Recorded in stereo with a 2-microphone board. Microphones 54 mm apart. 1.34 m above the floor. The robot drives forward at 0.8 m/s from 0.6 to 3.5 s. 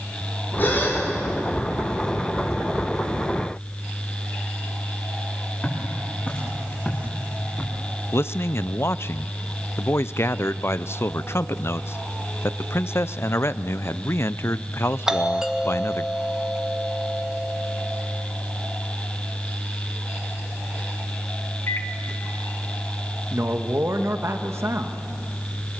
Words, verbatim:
Listening and watching, the boys gathered by the silver trumpet notes that the princess and her retinue had re-entered the palace walls by another. Nor war nor battle sound.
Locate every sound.
0.6 s a gasp: 40° left (ahead or behind), 6.5 m
5.6 s footsteps: 25° left (ahead or behind), 7.5 m
8.1 s a man speaking: 50° left (ahead or behind), 0.6 m
15.1 s a doorbell: 10° right (ahead or behind), 1.8 m
21.7 s a microwave: 55° left (ahead or behind), 1.5 m
23.3 s a man speaking: 55° right (ahead or behind), 1.4 m